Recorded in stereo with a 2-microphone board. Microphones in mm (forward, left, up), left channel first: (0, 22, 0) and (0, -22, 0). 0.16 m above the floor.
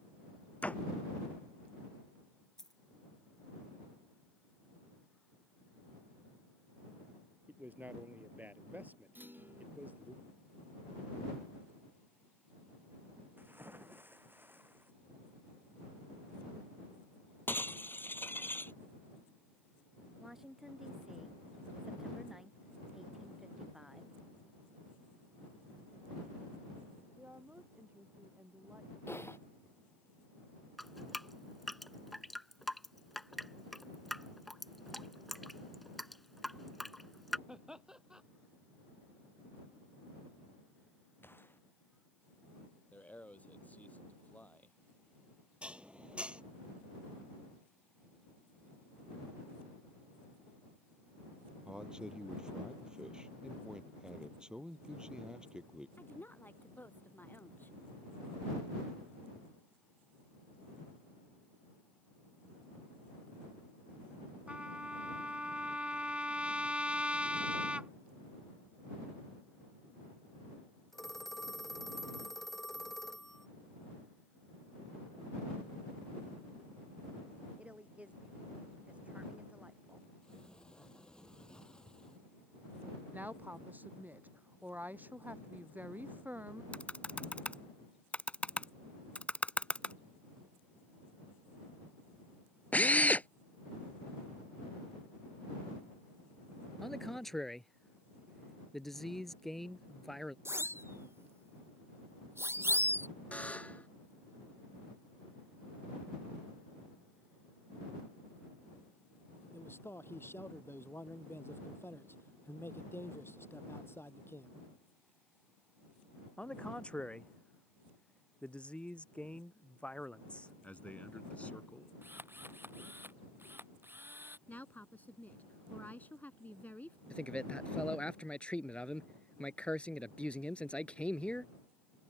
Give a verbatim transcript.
It was not only a bad investment, it was lucrative. Washington, D C, September ninth, eighteen fifty-five. They are most interesting and delightful. Their arrows had ceased to fly. Pod said he would fry the fish and point at it so enthusiastically. I do not like to boast of my own ship. Italy is as charming and delightful. Now, Papa, submit, or I shall have to be very firm. On the contrary, the disease gained virulence. It was thought he sheltered those wandering bands of Confederates who make it dangerous to step outside the camp. On the contrary, the disease gained virulence. As they entered the circle. Now, Papa, submit, or I shall have to be very... To think of it, that fellow, after my treatment of him, am I cursing and abusing him since I came here?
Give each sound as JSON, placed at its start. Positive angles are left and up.
{"t": 0.6, "sound": "a door slam", "side_deg": 35}
{"t": 2.6, "sound": "a dropped coin", "side_deg": 10}
{"t": 7.5, "sound": "a man speaking", "side_deg": -45}
{"t": 9.2, "sound": "a clunk", "side_deg": -50}
{"t": 13.4, "sound": "a splash", "side_deg": -55}
{"t": 17.5, "sound": "breaking glass", "side_deg": 55}
{"t": 20.2, "sound": "a woman speaking", "side_deg": -10}
{"t": 27.2, "sound": "a woman speaking", "side_deg": -45}
{"t": 29.1, "sound": "typing on a keyboard", "side_deg": 75}
{"t": 30.8, "sound": "dripping", "side_deg": 0}
{"t": 37.5, "sound": "laughter", "side_deg": -15}
{"t": 41.2, "sound": "a gunshot", "side_deg": 60}
{"t": 42.9, "sound": "a man speaking", "side_deg": 35}
{"t": 45.6, "sound": "dishes clattering", "side_deg": -25}
{"t": 51.6, "sound": "a man speaking", "side_deg": -20}
{"t": 56.0, "sound": "a woman speaking", "side_deg": 50}
{"t": 64.5, "sound": "a trumpet", "side_deg": -30}
{"t": 70.9, "sound": "a phone ringing", "side_deg": 5}
{"t": 77.6, "sound": "a woman speaking", "side_deg": -30}
{"t": 80.2, "sound": "a sliding door", "side_deg": 20}
{"t": 83.1, "sound": "a woman speaking", "side_deg": -45}
{"t": 86.7, "sound": "typing on a keyboard", "side_deg": 30}
{"t": 92.7, "sound": "a drill", "side_deg": 40}
{"t": 96.8, "sound": "a man speaking", "side_deg": 5}
{"t": 100.5, "sound": "a siren", "side_deg": -80}
{"t": 103.3, "sound": "a buzzer", "side_deg": 35}
{"t": 109.5, "sound": "a man speaking", "side_deg": 70}
{"t": 116.4, "sound": "a man speaking", "side_deg": 25}
{"t": 120.6, "sound": "a man speaking", "side_deg": 35}
{"t": 122.0, "sound": "a drill", "side_deg": -60}
{"t": 124.5, "sound": "a woman speaking", "side_deg": 45}
{"t": 127.1, "sound": "a man speaking", "side_deg": 25}